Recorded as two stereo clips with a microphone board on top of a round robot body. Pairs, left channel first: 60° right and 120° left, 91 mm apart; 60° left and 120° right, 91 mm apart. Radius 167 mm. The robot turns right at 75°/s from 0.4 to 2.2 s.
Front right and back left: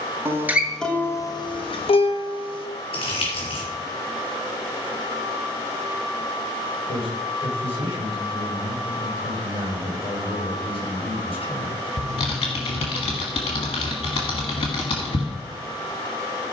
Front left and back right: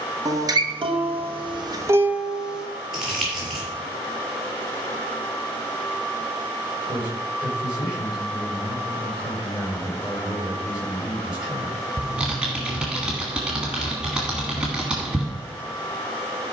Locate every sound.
0.2 s a guitar: 175° right, 1.2 m; by 2.7 s 40° right, 1.2 m
2.9 s crumpling: 35° right, 4.5 m
6.9 s a man speaking: 45° right, 5 m
12.0 s typing on a keyboard: 40° right, 1.3 m